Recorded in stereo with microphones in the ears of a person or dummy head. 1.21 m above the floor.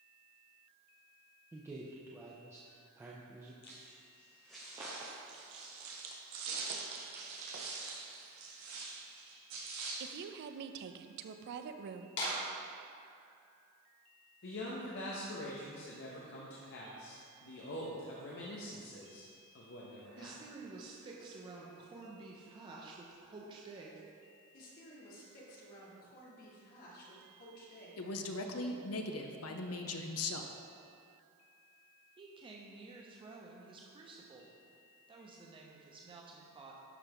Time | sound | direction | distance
1.5 | a man speaking | 10° right (ahead or behind) | 0.6 m
3.6 | footsteps | 25° left (ahead or behind) | 1.3 m
10.0 | a woman speaking | 60° right (ahead or behind) | 0.6 m
12.2 | a clap | 65° left (ahead or behind) | 3 m
14.4 | a man speaking | 65° left (ahead or behind) | 1.0 m
20.2 | a woman speaking | 30° right (ahead or behind) | 0.9 m
24.5 | a woman speaking | 50° left (ahead or behind) | 2 m
28.0 | a woman speaking | 70° left (ahead or behind) | 0.7 m
32.2 | a woman speaking | 25° right (ahead or behind) | 1.1 m